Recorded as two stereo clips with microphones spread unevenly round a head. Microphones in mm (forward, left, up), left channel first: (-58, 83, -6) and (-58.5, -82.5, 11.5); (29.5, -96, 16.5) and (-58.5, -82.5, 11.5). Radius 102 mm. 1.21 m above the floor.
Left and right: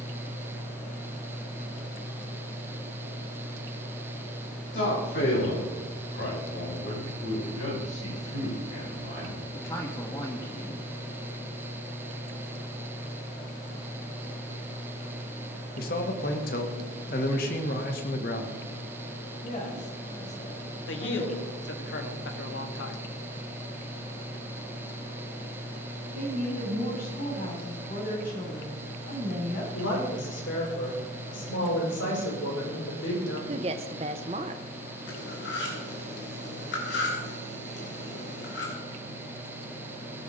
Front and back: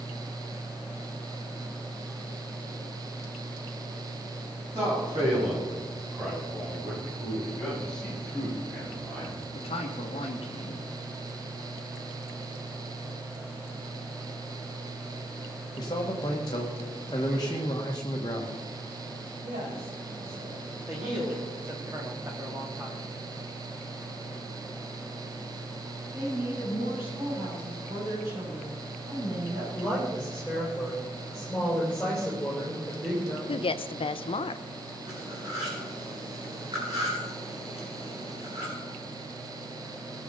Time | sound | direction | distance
4.7 | a man speaking | 95° left | 7.5 m
9.5 | a man speaking | 20° left | 1.0 m
15.8 | a man speaking | 50° left | 1.5 m
19.4 | a man speaking | 135° left | 5 m
20.9 | a man speaking | 90° left | 1.7 m
26.1 | a woman speaking | 125° left | 7 m
29.7 | a woman speaking | 80° left | 5.5 m
33.5 | a woman speaking | 25° right | 0.6 m
35.1 | cutlery clinking | 100° left | 4 m